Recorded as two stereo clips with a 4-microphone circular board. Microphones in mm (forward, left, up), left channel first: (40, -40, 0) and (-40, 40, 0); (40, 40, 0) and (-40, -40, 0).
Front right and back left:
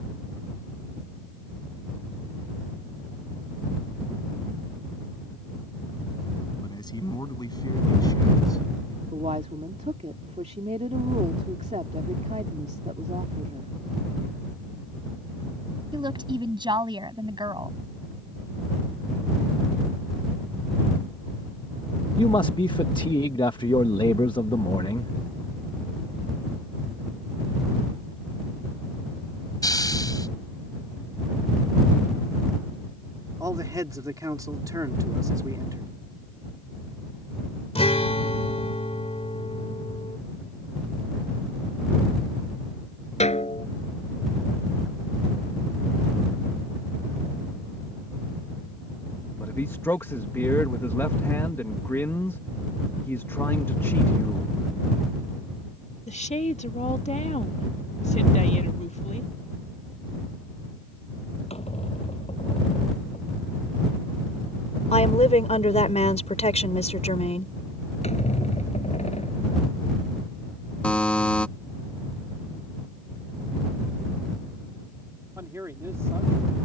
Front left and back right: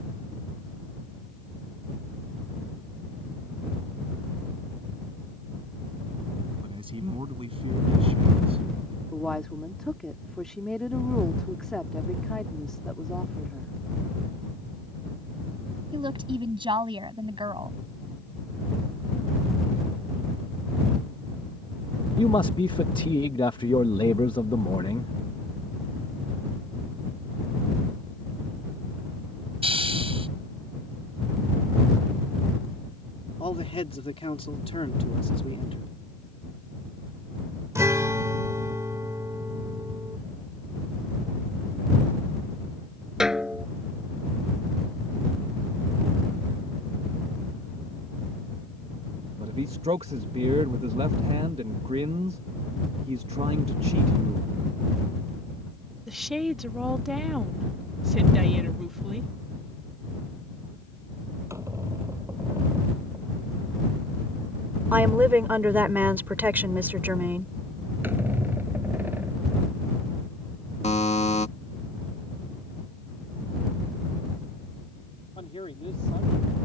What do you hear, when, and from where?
6.6 s a man speaking: 95° right; by 9.0 s 105° right
9.1 s a woman speaking: 130° left
15.9 s a woman speaking: straight behind
22.2 s a man speaking: straight ahead
29.6 s a hiss: 100° right
33.4 s a man speaking: 75° left
37.8 s a guitar: 70° right
43.2 s a snare drum: 50° right
49.4 s a man speaking: 115° right
56.1 s a woman speaking: 50° right
61.5 s a squeak: 70° right
64.9 s a woman speaking: 60° right
68.0 s a squeak: 60° right
70.8 s a buzzer: 35° left
75.4 s a man speaking: 70° left